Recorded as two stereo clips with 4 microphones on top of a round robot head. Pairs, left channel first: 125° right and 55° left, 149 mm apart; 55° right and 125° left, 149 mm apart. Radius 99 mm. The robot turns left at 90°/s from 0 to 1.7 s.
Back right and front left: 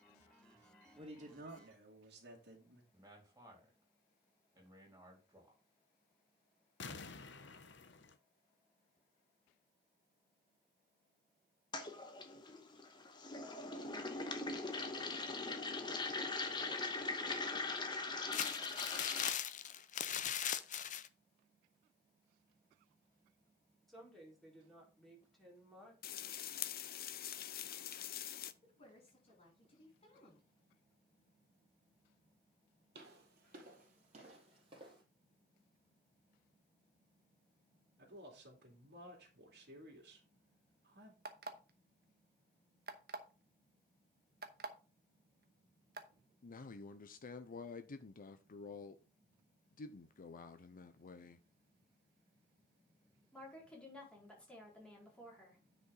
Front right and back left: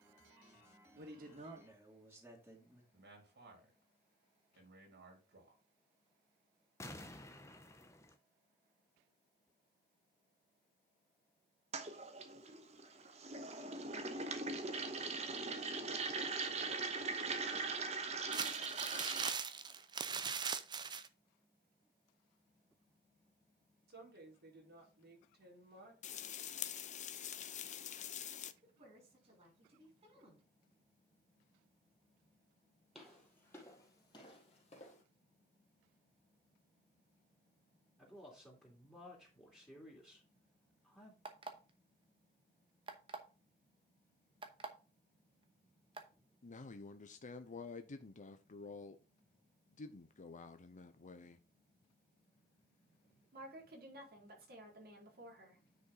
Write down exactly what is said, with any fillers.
What he did not know was that the... The man fired, and Reynard dropped. Some days they did not make ten miles. But where is such a lackey to be found? I've lost something much more serious. I'm... Now you understand why I didn't, after all, didn't go out in that way. Margaret could do nothing but stare at the man before her.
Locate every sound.
0.9 s a man speaking: 115° left, 2 m; by 2.8 s 50° left, 2 m
2.9 s a man speaking: 125° left, 3.5 m
6.8 s an explosion: 125° right, 0.7 m
11.7 s a toilet flushing: 170° left, 0.9 m
18.3 s crumpling: 170° right, 0.6 m
23.9 s a woman speaking: 145° left, 4.5 m
26.0 s frying: 100° right, 0.6 m
28.6 s a woman speaking: straight behind, 6.5 m
33.0 s footsteps: 35° left, 3 m; by 35.0 s 10° right, 3 m
38.0 s a man speaking: 30° left, 2.5 m
41.2 s an alarm clock: 70° left, 0.9 m
46.4 s a man speaking: 95° right, 0.7 m
53.3 s a woman speaking: 150° left, 5 m